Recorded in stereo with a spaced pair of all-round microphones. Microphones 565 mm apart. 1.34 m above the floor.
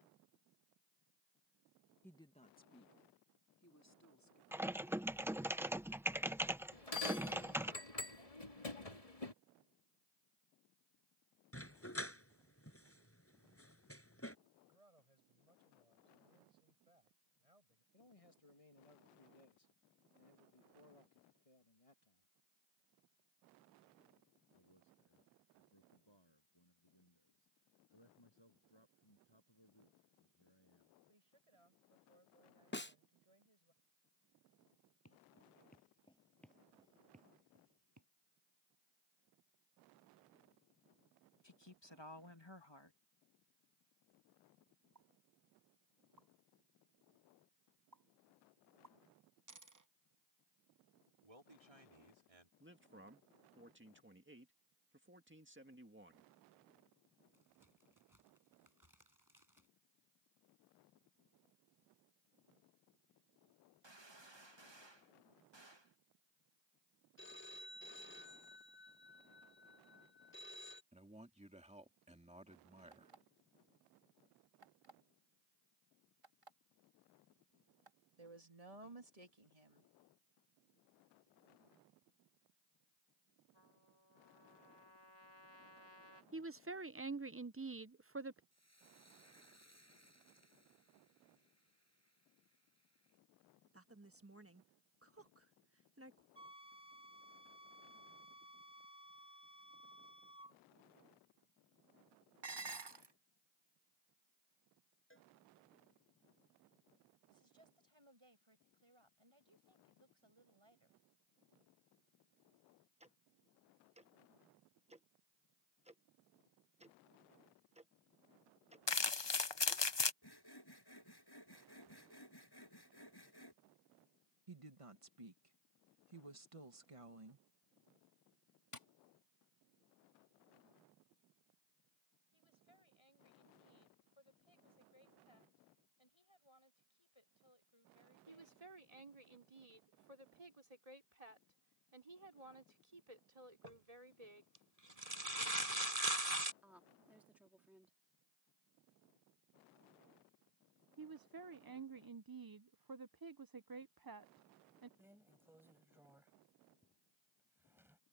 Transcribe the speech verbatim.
He did not speak. He was still scared. Grotto has been much enlarged. In fact, now bigger. It only has to remain another three days, and it will be poor luck if it failed in that time. I was there. I broke the bar of one of the windows. I let myself drop from the top of a roof, and here I am. We shook it off before going on to join his wife. She keeps it all in her heart. Wealthy Chinese and lived from fourteen twenty-eight to fourteen seventy-one. And I want you to help and not admire. There was no mistaking him. He was very angry indeed for the got them this morning. Cook. And I This is just the time of day for it to clear up, and I do think it looks a little lighter. He did not speak. He was still scowling. He was very angry indeed, for the pig was a great pet, and he had wanted to keep it till it grew very big. He was very angry indeed, for the pig was a great pet, and he had wanted to keep it till it grew very big. Ah, there's the trouble, friend. He was very angry indeed, for the pig was a great pet. And in and close in a drawer.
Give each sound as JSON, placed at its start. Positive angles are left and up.
{"t": 2.0, "sound": "a woman speaking", "side_deg": 0}
{"t": 4.5, "sound": "typing on a keyboard", "side_deg": -5}
{"t": 6.7, "sound": "a bell", "side_deg": 80}
{"t": 11.5, "sound": "a dog barking", "side_deg": 20}
{"t": 14.6, "sound": "a man speaking", "side_deg": -90}
{"t": 17.9, "sound": "a man speaking", "side_deg": 65}
{"t": 24.5, "sound": "a man speaking", "side_deg": 45}
{"t": 31.1, "sound": "a woman speaking", "side_deg": -60}
{"t": 32.7, "sound": "a snare drum", "side_deg": 20}
{"t": 35.0, "sound": "footsteps", "side_deg": 25}
{"t": 41.4, "sound": "a woman speaking", "side_deg": 45}
{"t": 45.0, "sound": "a pop", "side_deg": -35}
{"t": 49.5, "sound": "a dropped coin", "side_deg": -30}
{"t": 51.2, "sound": "a man speaking", "side_deg": -70}
{"t": 52.6, "sound": "a man speaking", "side_deg": -20}
{"t": 57.3, "sound": "a crack", "side_deg": -30}
{"t": 63.8, "sound": "a gunshot", "side_deg": -45}
{"t": 67.2, "sound": "a phone ringing", "side_deg": 20}
{"t": 70.9, "sound": "a man speaking", "side_deg": -10}
{"t": 72.9, "sound": "an alarm clock", "side_deg": -60}
{"t": 78.2, "sound": "a woman speaking", "side_deg": -80}
{"t": 83.5, "sound": "a trumpet", "side_deg": 45}
{"t": 86.3, "sound": "a woman speaking", "side_deg": -20}
{"t": 88.5, "sound": "frying", "side_deg": 25}
{"t": 93.7, "sound": "a woman speaking", "side_deg": -20}
{"t": 96.3, "sound": "a flute", "side_deg": -40}
{"t": 102.4, "sound": "dishes clattering", "side_deg": -45}
{"t": 105.1, "sound": "a cowbell", "side_deg": 20}
{"t": 107.3, "sound": "a woman speaking", "side_deg": -50}
{"t": 113.0, "sound": "ticking", "side_deg": -10}
{"t": 118.9, "sound": "crumpling", "side_deg": 45}
{"t": 120.2, "sound": "sawing", "side_deg": 40}
{"t": 124.5, "sound": "a woman speaking", "side_deg": -60}
{"t": 128.7, "sound": "tapping", "side_deg": 60}
{"t": 132.3, "sound": "a woman speaking", "side_deg": 55}
{"t": 138.3, "sound": "a woman speaking", "side_deg": -85}
{"t": 143.6, "sound": "crumpling", "side_deg": -85}
{"t": 146.6, "sound": "a woman speaking", "side_deg": 0}
{"t": 151.0, "sound": "a woman speaking", "side_deg": -40}
{"t": 155.0, "sound": "a drawer", "side_deg": -5}